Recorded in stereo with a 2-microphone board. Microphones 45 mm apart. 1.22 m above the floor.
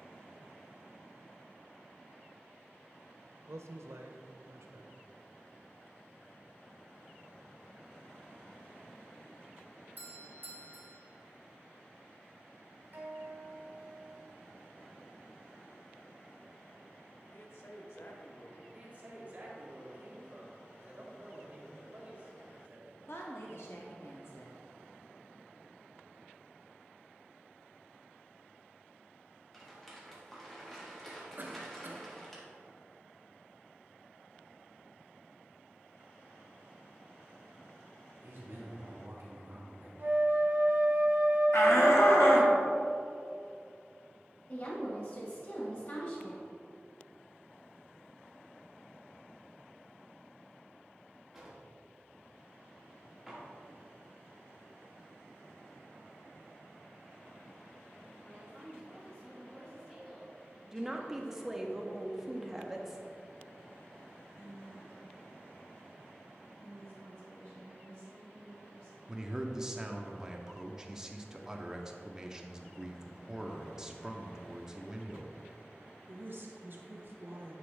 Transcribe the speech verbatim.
Well, seems like much better. He didn't say exactly where he didn't say exactly where it came from. I don't know what he was. Finally, the Shaggy Man said, these men are walking around with The young woman stood still in astonishment. Do not be the slave of old food habits. When he heard the sound of my approach, he ceased to utter exclamations of grief and horror and sprung towards the window. This was worthwhile.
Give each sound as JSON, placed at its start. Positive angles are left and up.
{"t": 3.5, "sound": "a man speaking", "side_deg": -85, "distance_m": 0.6}
{"t": 10.0, "sound": "a doorbell", "side_deg": -40, "distance_m": 1.0}
{"t": 12.9, "sound": "a guitar", "side_deg": -45, "distance_m": 1.5}
{"t": 17.3, "sound": "a man speaking", "side_deg": 60, "distance_m": 1.0}
{"t": 18.7, "sound": "a man speaking", "side_deg": -30, "distance_m": 1.5}
{"t": 23.1, "sound": "a woman speaking", "side_deg": 60, "distance_m": 0.6}
{"t": 29.5, "sound": "a rattle", "side_deg": 10, "distance_m": 1.4}
{"t": 31.4, "sound": "a cough", "side_deg": -45, "distance_m": 0.9}
{"t": 38.2, "sound": "a man speaking", "side_deg": -60, "distance_m": 1.9}
{"t": 40.0, "sound": "a flute", "side_deg": -50, "distance_m": 1.2}
{"t": 41.5, "sound": "a shout", "side_deg": 70, "distance_m": 1.0}
{"t": 44.5, "sound": "a woman speaking", "side_deg": 60, "distance_m": 1.4}
{"t": 51.3, "sound": "a drawer", "side_deg": 0, "distance_m": 1.5}
{"t": 58.2, "sound": "a woman speaking", "side_deg": 20, "distance_m": 1.8}
{"t": 60.7, "sound": "a woman speaking", "side_deg": -5, "distance_m": 0.7}
{"t": 64.3, "sound": "a woman speaking", "side_deg": -60, "distance_m": 1.6}
{"t": 69.1, "sound": "a man speaking", "side_deg": -10, "distance_m": 0.5}
{"t": 76.1, "sound": "a woman speaking", "side_deg": -50, "distance_m": 1.1}